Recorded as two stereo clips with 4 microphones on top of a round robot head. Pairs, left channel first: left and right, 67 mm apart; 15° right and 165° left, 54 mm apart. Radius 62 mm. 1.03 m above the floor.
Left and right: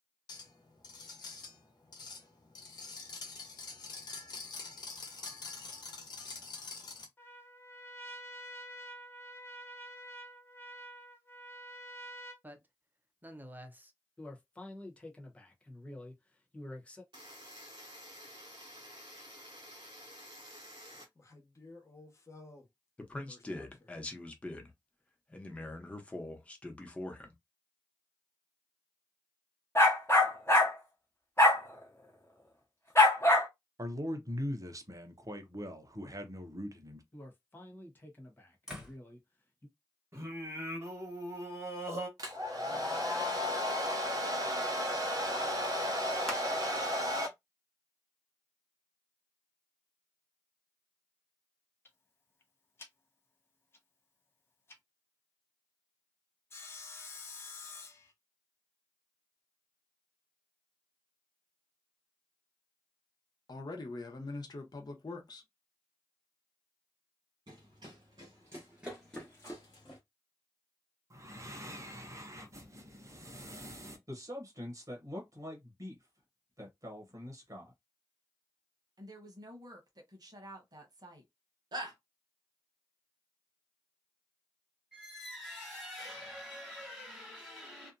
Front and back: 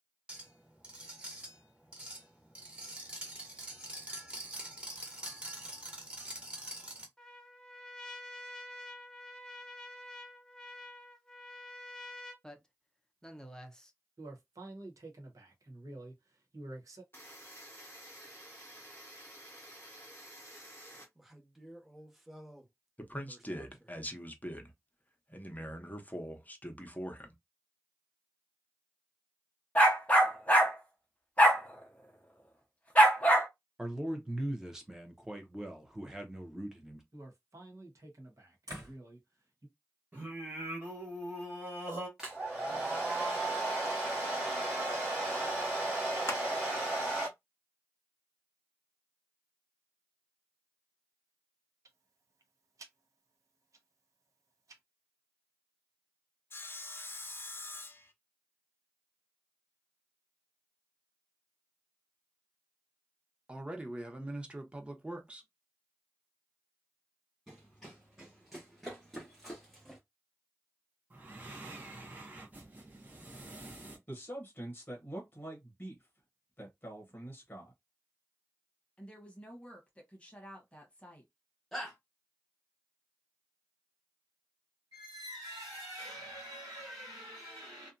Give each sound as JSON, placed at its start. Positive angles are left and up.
{"t": 0.3, "sound": "a clink", "azimuth_deg": 95, "distance_m": 1.0}
{"t": 7.2, "sound": "a trumpet", "azimuth_deg": 60, "distance_m": 0.9}
{"t": 12.4, "sound": "a man speaking", "azimuth_deg": -75, "distance_m": 0.6}
{"t": 14.2, "sound": "a man speaking", "azimuth_deg": 160, "distance_m": 1.0}
{"t": 17.1, "sound": "a buzzer", "azimuth_deg": -80, "distance_m": 0.7}
{"t": 21.1, "sound": "a man speaking", "azimuth_deg": 80, "distance_m": 1.1}
{"t": 23.0, "sound": "a man speaking", "azimuth_deg": 25, "distance_m": 0.8}
{"t": 29.8, "sound": "a dog barking", "azimuth_deg": 35, "distance_m": 0.5}
{"t": 33.8, "sound": "a man speaking", "azimuth_deg": -115, "distance_m": 0.7}
{"t": 37.1, "sound": "a man speaking", "azimuth_deg": 150, "distance_m": 1.1}
{"t": 38.7, "sound": "a door slam", "azimuth_deg": -170, "distance_m": 1.5}
{"t": 40.1, "sound": "singing", "azimuth_deg": -140, "distance_m": 1.3}
{"t": 42.2, "sound": "a hair dryer", "azimuth_deg": -110, "distance_m": 0.5}
{"t": 46.3, "sound": "crushing", "azimuth_deg": 5, "distance_m": 0.7}
{"t": 51.9, "sound": "ticking", "azimuth_deg": 145, "distance_m": 0.6}
{"t": 56.5, "sound": "sawing", "azimuth_deg": 30, "distance_m": 0.6}
{"t": 63.5, "sound": "a man speaking", "azimuth_deg": 100, "distance_m": 0.9}
{"t": 67.5, "sound": "running footsteps", "azimuth_deg": -105, "distance_m": 1.7}
{"t": 71.1, "sound": "breathing", "azimuth_deg": -135, "distance_m": 0.7}
{"t": 74.1, "sound": "a man speaking", "azimuth_deg": -65, "distance_m": 0.8}
{"t": 79.0, "sound": "a woman speaking", "azimuth_deg": -80, "distance_m": 1.0}
{"t": 81.7, "sound": "a shout", "azimuth_deg": -105, "distance_m": 1.0}
{"t": 84.9, "sound": "a squeak", "azimuth_deg": -175, "distance_m": 1.5}